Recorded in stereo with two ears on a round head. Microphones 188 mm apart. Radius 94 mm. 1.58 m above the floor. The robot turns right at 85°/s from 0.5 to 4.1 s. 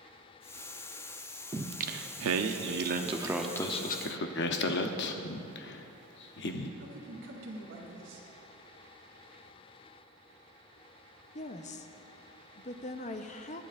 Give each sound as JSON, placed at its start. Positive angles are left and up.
{"t": 1.5, "sound": "singing", "azimuth_deg": -160, "distance_m": 0.7}
{"t": 6.8, "sound": "a man speaking", "side_deg": -60, "distance_m": 3.0}
{"t": 11.3, "sound": "a woman speaking", "side_deg": 35, "distance_m": 0.7}